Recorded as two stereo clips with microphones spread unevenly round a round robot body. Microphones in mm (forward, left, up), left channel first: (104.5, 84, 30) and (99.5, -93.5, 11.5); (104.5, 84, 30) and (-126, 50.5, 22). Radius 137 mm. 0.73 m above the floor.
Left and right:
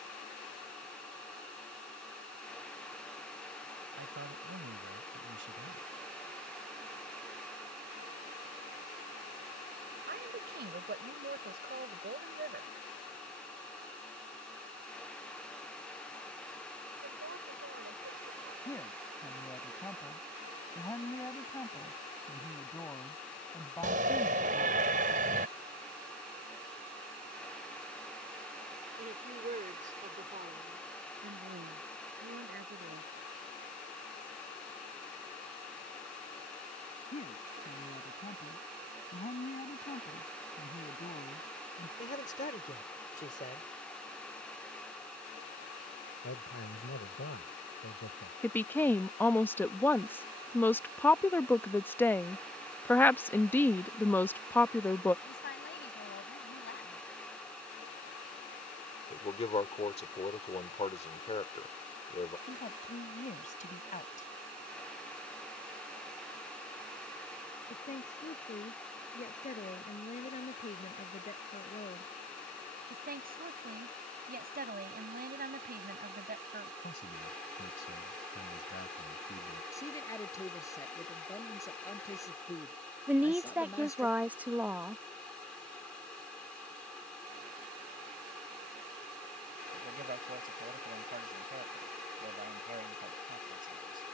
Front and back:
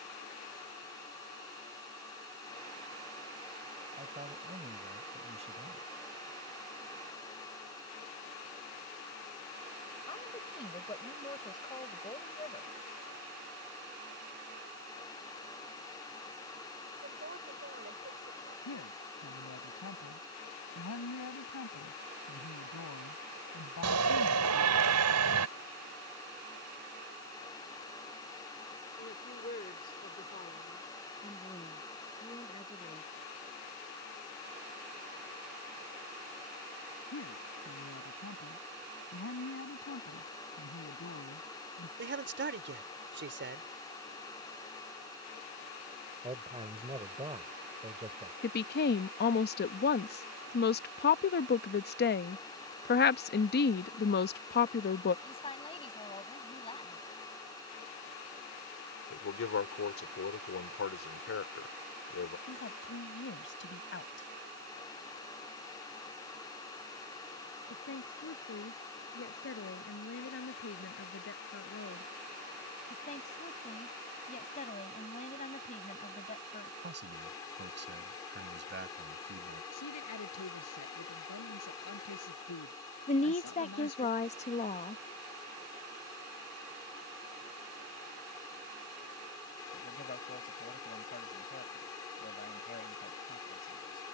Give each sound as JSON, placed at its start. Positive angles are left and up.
{"t": 4.0, "sound": "a man speaking", "azimuth_deg": -105}
{"t": 10.1, "sound": "a woman speaking", "azimuth_deg": -65}
{"t": 17.0, "sound": "a woman speaking", "azimuth_deg": -115}
{"t": 18.6, "sound": "a woman speaking", "azimuth_deg": 15}
{"t": 23.8, "sound": "a shout", "azimuth_deg": -150}
{"t": 29.0, "sound": "a woman speaking", "azimuth_deg": -50}
{"t": 31.2, "sound": "a woman speaking", "azimuth_deg": -65}
{"t": 37.1, "sound": "a woman speaking", "azimuth_deg": 40}
{"t": 42.0, "sound": "a man speaking", "azimuth_deg": 150}
{"t": 46.2, "sound": "a man speaking", "azimuth_deg": 120}
{"t": 48.4, "sound": "a woman speaking", "azimuth_deg": 5}
{"t": 55.2, "sound": "a woman speaking", "azimuth_deg": 75}
{"t": 59.1, "sound": "a man speaking", "azimuth_deg": 35}
{"t": 62.5, "sound": "a woman speaking", "azimuth_deg": 45}
{"t": 67.7, "sound": "a woman speaking", "azimuth_deg": 45}
{"t": 72.9, "sound": "a woman speaking", "azimuth_deg": -55}
{"t": 76.8, "sound": "a man speaking", "azimuth_deg": 145}
{"t": 79.7, "sound": "a man speaking", "azimuth_deg": 15}
{"t": 83.1, "sound": "a woman speaking", "azimuth_deg": -25}
{"t": 89.7, "sound": "a man speaking", "azimuth_deg": -50}